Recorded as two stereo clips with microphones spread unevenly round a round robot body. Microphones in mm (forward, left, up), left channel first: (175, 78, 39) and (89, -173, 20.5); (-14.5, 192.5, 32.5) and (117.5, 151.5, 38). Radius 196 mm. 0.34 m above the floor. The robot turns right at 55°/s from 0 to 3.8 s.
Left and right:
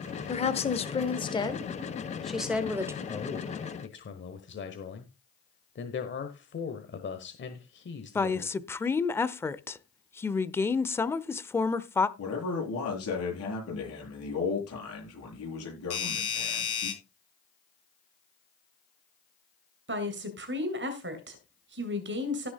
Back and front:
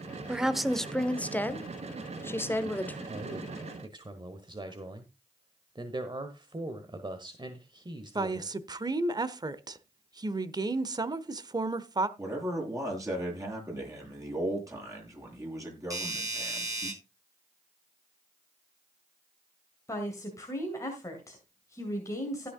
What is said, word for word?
Perhaps in the spring instead, she said with a Oh, thinks Twemlow with his eyes rolling. Then there are four of us, and he's the By a other. supreme effort, he regained some of his former fo- Whatever it was that had happened to him in the old times when he was a government man, he By a supreme effort, he regained some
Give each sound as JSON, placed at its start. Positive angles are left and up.
{"t": 0.3, "sound": "a woman speaking", "azimuth_deg": 60, "distance_m": 1.1}
{"t": 3.1, "sound": "a man speaking", "azimuth_deg": -5, "distance_m": 1.4}
{"t": 8.2, "sound": "a woman speaking", "azimuth_deg": -10, "distance_m": 0.9}
{"t": 12.2, "sound": "a man speaking", "azimuth_deg": 50, "distance_m": 8.5}
{"t": 15.9, "sound": "a doorbell", "azimuth_deg": 45, "distance_m": 8.5}
{"t": 19.9, "sound": "a woman speaking", "azimuth_deg": -130, "distance_m": 2.0}